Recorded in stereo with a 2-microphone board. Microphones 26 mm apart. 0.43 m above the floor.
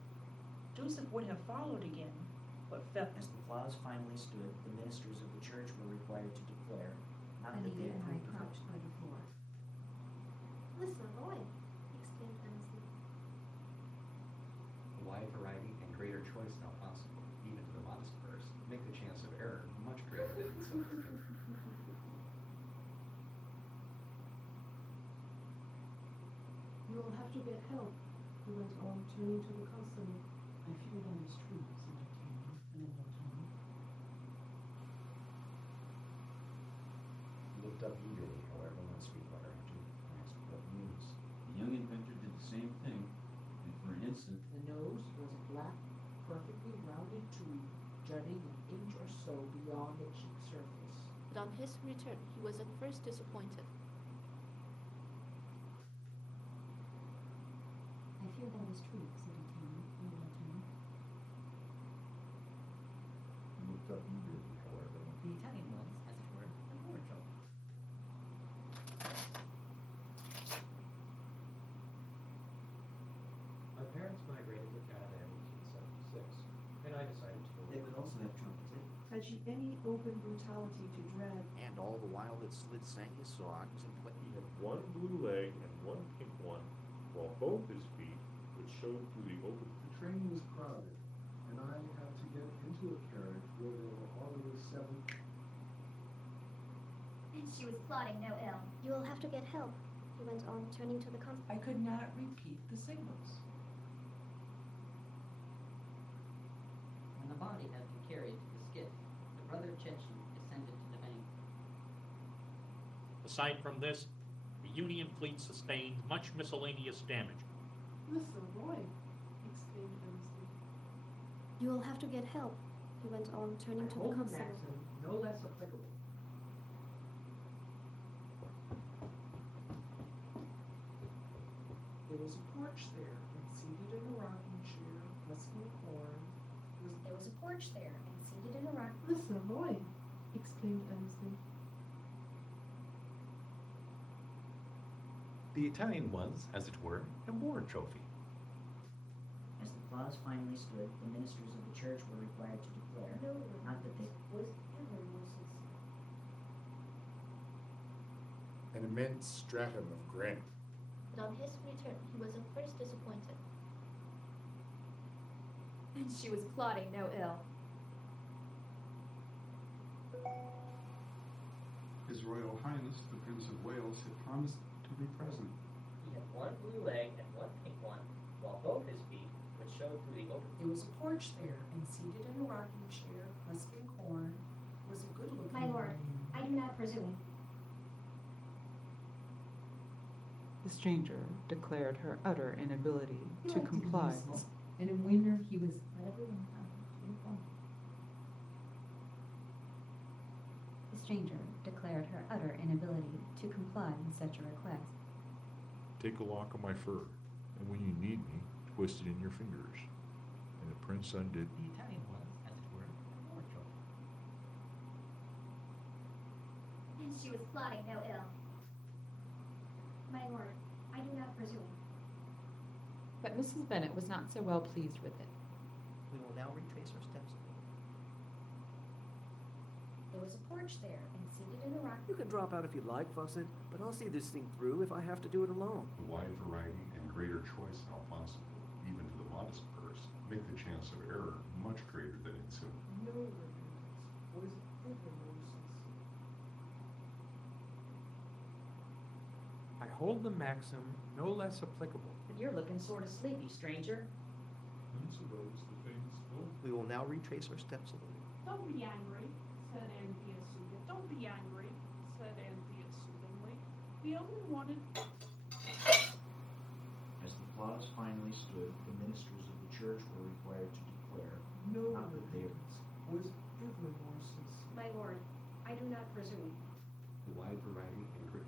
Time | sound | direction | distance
0.8 | a woman speaking | 35° right (ahead or behind) | 2 m
3.1 | a man speaking | 15° left (ahead or behind) | 3 m
7.5 | a woman speaking | 10° left (ahead or behind) | 3.5 m
10.8 | a woman speaking | 20° left (ahead or behind) | 4.5 m
15.0 | a man speaking | 65° left (ahead or behind) | 3.5 m
20.1 | laughter | 65° left (ahead or behind) | 5 m
26.9 | a woman speaking | 20° left (ahead or behind) | 4 m
30.6 | a woman speaking | 65° left (ahead or behind) | 5 m
37.5 | a man speaking | 70° left (ahead or behind) | 7 m
41.5 | a man speaking | 70° left (ahead or behind) | 2.5 m
44.5 | a woman speaking | 35° left (ahead or behind) | 4.5 m
51.3 | a woman speaking | centre (ahead or behind) | 0.8 m
58.2 | a woman speaking | 20° left (ahead or behind) | 3.5 m
63.6 | a man speaking | 70° left (ahead or behind) | 6.5 m
65.2 | a man speaking | centre (ahead or behind) | 2.5 m
68.7 | crushing | 75° left (ahead or behind) | 6.5 m
73.8 | a man speaking | 35° left (ahead or behind) | 5 m
77.7 | a man speaking | 65° left (ahead or behind) | 5 m
79.1 | a woman speaking | 75° left (ahead or behind) | 5 m
81.5 | a man speaking | 15° right (ahead or behind) | 0.9 m
84.2 | a man speaking | 30° left (ahead or behind) | 1.2 m
89.8 | a man speaking | 65° left (ahead or behind) | 5 m
95.1 | a finger snap | 40° left (ahead or behind) | 1.6 m
97.3 | a woman speaking | 70° left (ahead or behind) | 5 m
98.8 | a woman speaking | 30° right (ahead or behind) | 1.1 m
101.5 | a woman speaking | 65° left (ahead or behind) | 3 m
107.2 | a man speaking | 65° left (ahead or behind) | 3 m
113.2 | a man speaking | 20° right (ahead or behind) | 1.2 m
118.1 | a woman speaking | 40° left (ahead or behind) | 4 m
121.6 | a woman speaking | 10° left (ahead or behind) | 1.0 m
123.8 | a man speaking | 75° left (ahead or behind) | 4 m
128.4 | footsteps | 55° left (ahead or behind) | 2.0 m
132.1 | a woman speaking | 50° left (ahead or behind) | 5.5 m
137.0 | a woman speaking | 65° left (ahead or behind) | 3 m
139.0 | a woman speaking | 60° left (ahead or behind) | 5 m
145.6 | a man speaking | 35° left (ahead or behind) | 1.2 m
149.6 | a man speaking | 55° left (ahead or behind) | 4.5 m
153.1 | a woman speaking | 55° left (ahead or behind) | 2.5 m
158.7 | a man speaking | 10° right (ahead or behind) | 1.5 m
161.1 | a woman speaking | 50° left (ahead or behind) | 2 m
165.9 | a woman speaking | 15° left (ahead or behind) | 1.1 m
170.1 | a ringtone | 55° right (ahead or behind) | 1.9 m
172.1 | a man speaking | 55° left (ahead or behind) | 3.5 m
176.0 | a man speaking | 70° left (ahead or behind) | 7 m
180.6 | a woman speaking | 5° right (ahead or behind) | 4 m
185.5 | a woman speaking | 55° left (ahead or behind) | 2.5 m
190.6 | a woman speaking | 40° right (ahead or behind) | 0.9 m
193.4 | a woman speaking | 60° left (ahead or behind) | 3.5 m
195.9 | a woman speaking | 70° left (ahead or behind) | 6 m
200.9 | a woman speaking | 40° left (ahead or behind) | 2 m
206.0 | a man speaking | 20° right (ahead or behind) | 0.7 m
211.6 | a man speaking | 65° right (ahead or behind) | 2.5 m
217.0 | a woman speaking | 75° left (ahead or behind) | 5.5 m
220.1 | a woman speaking | 80° left | 5 m
223.2 | a woman speaking | 35° left (ahead or behind) | 1.0 m
226.1 | a man speaking | 5° right (ahead or behind) | 1.7 m
230.1 | a woman speaking | 55° left (ahead or behind) | 1.9 m
232.1 | a man speaking | 10° right (ahead or behind) | 0.8 m
236.0 | a man speaking | 35° left (ahead or behind) | 3.5 m
242.9 | a woman speaking | 35° right (ahead or behind) | 2.0 m
249.8 | a man speaking | 20° left (ahead or behind) | 0.8 m
252.3 | a man speaking | 30° left (ahead or behind) | 1.5 m
254.9 | a man speaking | 70° left (ahead or behind) | 5.5 m
256.6 | a man speaking | 15° left (ahead or behind) | 0.8 m
258.4 | a woman speaking | 65° left (ahead or behind) | 3 m
260.9 | a woman speaking | 35° left (ahead or behind) | 1.9 m
264.9 | dishes clattering | 80° left | 5 m
267.2 | a man speaking | 75° left (ahead or behind) | 4.5 m
271.5 | a woman speaking | 65° left (ahead or behind) | 3 m
274.7 | a woman speaking | 60° left (ahead or behind) | 6 m
277.2 | a man speaking | 60° left (ahead or behind) | 3.5 m